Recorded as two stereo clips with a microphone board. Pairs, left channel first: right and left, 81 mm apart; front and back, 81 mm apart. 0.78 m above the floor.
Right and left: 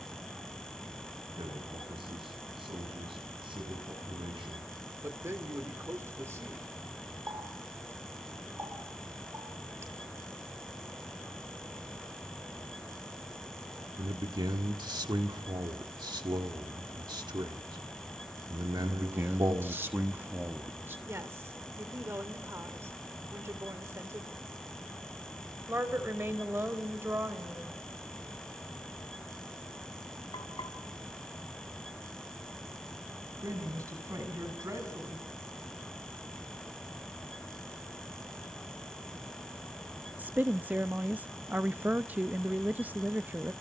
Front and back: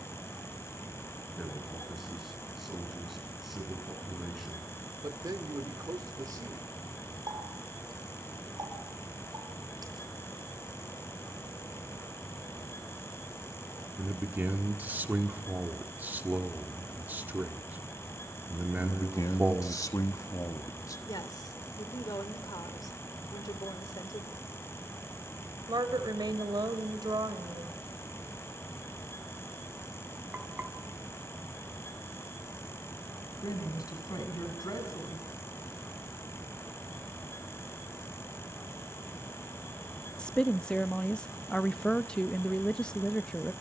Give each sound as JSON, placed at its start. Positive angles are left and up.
{"t": 1.4, "sound": "a man speaking", "azimuth_deg": 90, "distance_m": 10.0}
{"t": 5.0, "sound": "a man speaking", "azimuth_deg": 145, "distance_m": 2.0}
{"t": 7.3, "sound": "a running tap", "azimuth_deg": 145, "distance_m": 10.0}
{"t": 14.0, "sound": "a man speaking", "azimuth_deg": 115, "distance_m": 1.4}
{"t": 18.8, "sound": "a man speaking", "azimuth_deg": 30, "distance_m": 1.3}
{"t": 21.1, "sound": "a woman speaking", "azimuth_deg": 35, "distance_m": 2.0}
{"t": 25.7, "sound": "a woman speaking", "azimuth_deg": 150, "distance_m": 3.0}
{"t": 30.3, "sound": "frying", "azimuth_deg": -110, "distance_m": 4.0}
{"t": 33.4, "sound": "a man speaking", "azimuth_deg": 40, "distance_m": 5.5}
{"t": 40.2, "sound": "a woman speaking", "azimuth_deg": 60, "distance_m": 0.6}